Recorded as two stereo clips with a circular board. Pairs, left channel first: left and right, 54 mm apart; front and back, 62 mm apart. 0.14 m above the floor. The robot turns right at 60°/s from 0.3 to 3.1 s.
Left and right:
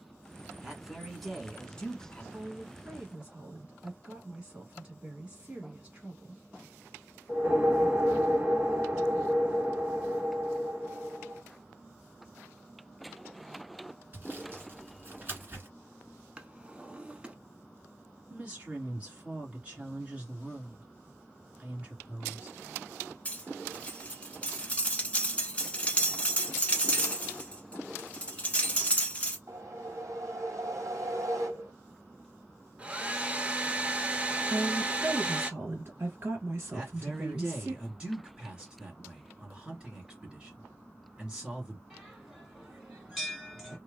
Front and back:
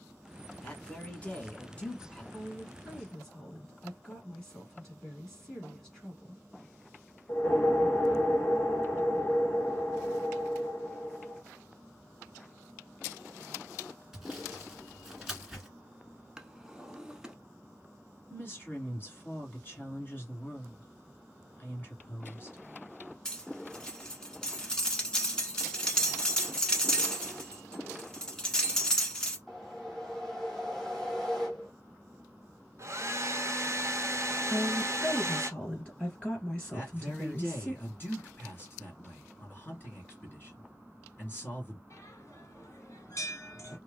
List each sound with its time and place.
0.6 s a man speaking: 30° right, 1.1 m; by 2.2 s 65° left, 1.1 m
2.3 s a woman speaking: 110° right, 1.3 m; by 6.4 s 65° right, 1.3 m
7.3 s a whoosh: 40° right, 1.2 m
14.1 s sawing: 95° right, 1.6 m
16.4 s a drawer: 120° right, 0.5 m
18.3 s a woman speaking: 35° right, 1.8 m
23.2 s cutlery clinking: 65° left, 0.8 m
29.5 s a whoosh: 85° right, 1.0 m
32.8 s a hair dryer: 155° right, 0.6 m
34.5 s a woman speaking: 75° right, 1.7 m
36.7 s a man speaking: 25° right, 2 m
41.9 s a bell: 5° right, 1.8 m